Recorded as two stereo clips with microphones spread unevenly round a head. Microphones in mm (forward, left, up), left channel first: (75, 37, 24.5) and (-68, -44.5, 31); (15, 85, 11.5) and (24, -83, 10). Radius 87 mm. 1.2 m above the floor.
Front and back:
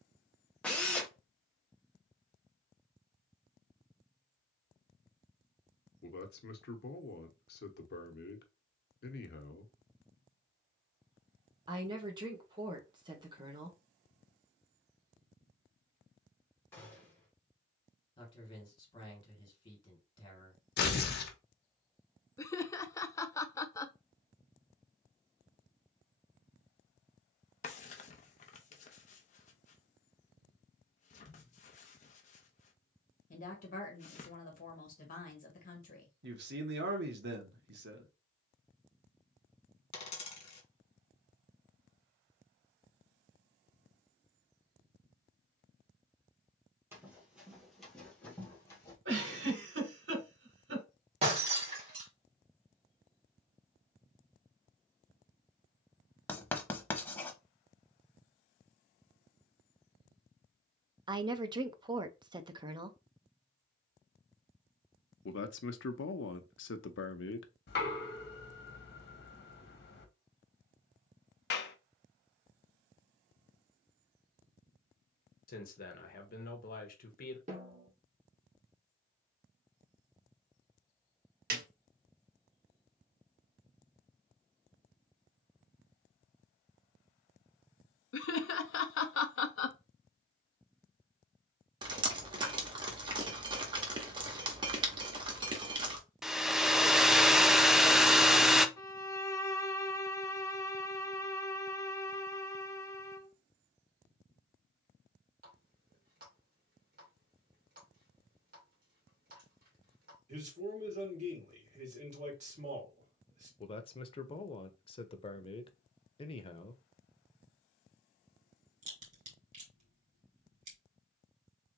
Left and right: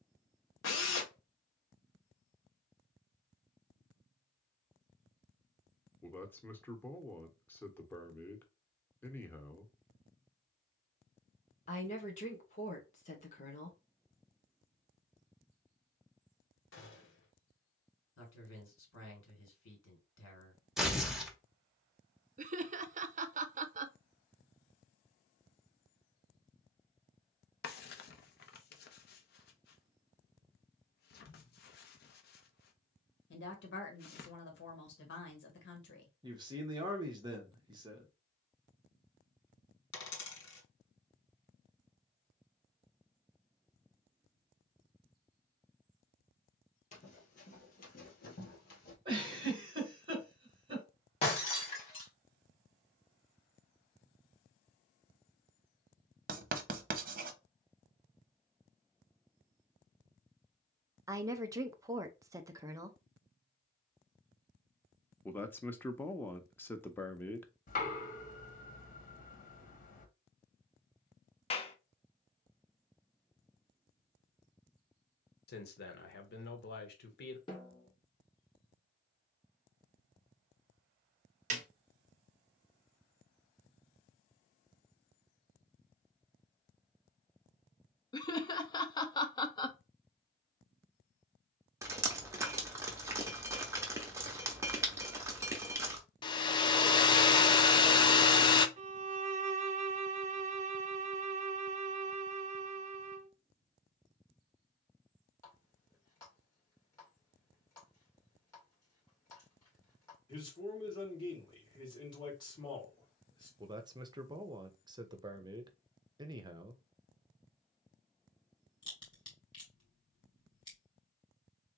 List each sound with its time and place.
0.6 s a drill: 115° left, 1.6 m
6.0 s a man speaking: 15° left, 1.1 m
11.7 s a woman speaking: 145° left, 1.4 m
16.7 s a gunshot: 110° left, 2.5 m
18.2 s a man speaking: 95° left, 2.5 m
20.8 s tearing paper: straight ahead, 0.9 m
22.4 s laughter: 40° right, 0.6 m
27.6 s a drawer: 75° left, 0.7 m
33.3 s a woman speaking: 75° left, 1.4 m
36.2 s a man speaking: 150° right, 1.4 m
39.9 s a dropped coin: 85° left, 2 m
46.9 s running footsteps: 135° left, 1.9 m; by 49.0 s 95° left, 1.9 m
49.0 s a giggle: 150° right, 2 m
51.2 s breaking glass: 155° left, 2.5 m
56.3 s writing: 50° right, 0.8 m
61.1 s a woman speaking: 130° right, 0.5 m
65.2 s a man speaking: 15° left, 0.8 m
67.7 s knocking: 55° left, 1.3 m
71.5 s a clap: 40° left, 0.8 m
75.5 s a man speaking: 65° left, 1.2 m
77.5 s a snare drum: 160° left, 2 m
81.5 s a snare drum: 130° right, 1.0 m
88.1 s laughter: 25° left, 0.7 m
91.8 s dripping: 140° right, 0.8 m
96.2 s a hair dryer: 120° left, 0.5 m
98.8 s a violin: 40° right, 0.9 m
105.4 s a running tap: 170° left, 2.5 m
110.3 s a man speaking: 160° left, 2.5 m
113.6 s a man speaking: 25° right, 0.8 m
118.8 s a crack: 160° left, 3 m